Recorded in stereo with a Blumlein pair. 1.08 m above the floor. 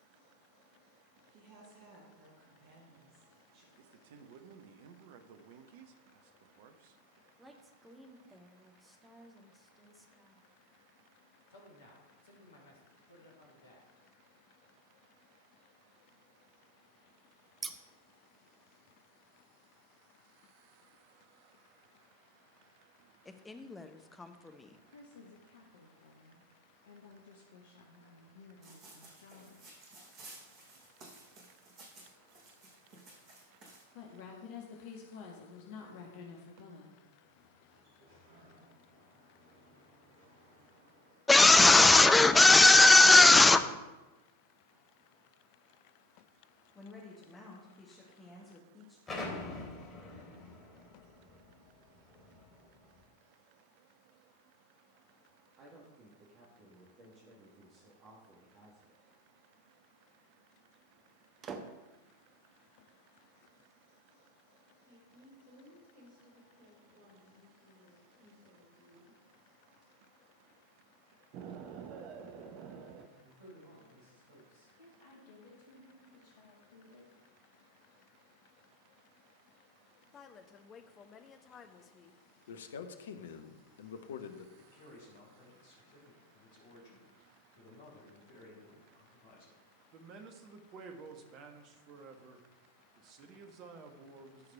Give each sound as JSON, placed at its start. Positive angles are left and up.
{"t": 1.3, "sound": "a woman speaking", "azimuth_deg": -50, "distance_m": 2.0}
{"t": 3.8, "sound": "a man speaking", "azimuth_deg": -55, "distance_m": 0.9}
{"t": 7.4, "sound": "a woman speaking", "azimuth_deg": -10, "distance_m": 1.6}
{"t": 11.5, "sound": "a man speaking", "azimuth_deg": 65, "distance_m": 2.5}
{"t": 17.6, "sound": "scissors", "azimuth_deg": -20, "distance_m": 0.7}
{"t": 23.2, "sound": "a woman speaking", "azimuth_deg": 10, "distance_m": 0.9}
{"t": 24.9, "sound": "a woman speaking", "azimuth_deg": 65, "distance_m": 1.3}
{"t": 28.6, "sound": "running footsteps", "azimuth_deg": -35, "distance_m": 3.5}
{"t": 34.0, "sound": "a woman speaking", "azimuth_deg": 50, "distance_m": 1.7}
{"t": 37.2, "sound": "a sliding door", "azimuth_deg": -50, "distance_m": 4.5}
{"t": 41.3, "sound": "a scream", "azimuth_deg": 10, "distance_m": 0.7}
{"t": 46.8, "sound": "a woman speaking", "azimuth_deg": 15, "distance_m": 1.8}
{"t": 49.1, "sound": "an explosion", "azimuth_deg": 20, "distance_m": 3.5}
{"t": 55.6, "sound": "a woman speaking", "azimuth_deg": -35, "distance_m": 2.0}
{"t": 61.4, "sound": "a door slam", "azimuth_deg": -30, "distance_m": 1.0}
{"t": 64.8, "sound": "a woman speaking", "azimuth_deg": -50, "distance_m": 5.0}
{"t": 71.3, "sound": "an explosion", "azimuth_deg": -40, "distance_m": 0.9}
{"t": 73.2, "sound": "a man speaking", "azimuth_deg": -60, "distance_m": 4.5}
{"t": 74.8, "sound": "a woman speaking", "azimuth_deg": 60, "distance_m": 4.0}
{"t": 80.1, "sound": "a woman speaking", "azimuth_deg": 25, "distance_m": 1.0}
{"t": 82.5, "sound": "a man speaking", "azimuth_deg": 65, "distance_m": 0.9}
{"t": 84.6, "sound": "a man speaking", "azimuth_deg": 45, "distance_m": 4.0}
{"t": 89.9, "sound": "a man speaking", "azimuth_deg": -40, "distance_m": 1.4}